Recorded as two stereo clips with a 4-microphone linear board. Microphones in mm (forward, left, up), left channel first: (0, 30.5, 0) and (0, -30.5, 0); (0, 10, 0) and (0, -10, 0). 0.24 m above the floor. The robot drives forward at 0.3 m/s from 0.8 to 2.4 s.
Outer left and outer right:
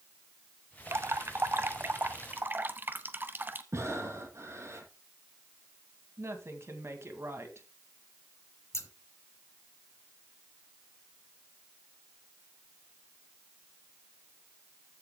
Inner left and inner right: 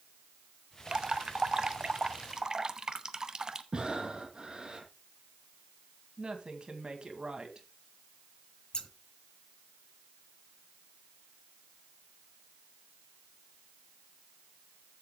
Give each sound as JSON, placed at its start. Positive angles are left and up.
{"t": 0.9, "sound": "dripping", "side_deg": -40, "distance_m": 0.8}
{"t": 3.7, "sound": "breathing", "side_deg": -50, "distance_m": 2.0}
{"t": 6.2, "sound": "a woman speaking", "side_deg": -45, "distance_m": 2.0}
{"t": 8.7, "sound": "scissors", "side_deg": 45, "distance_m": 1.4}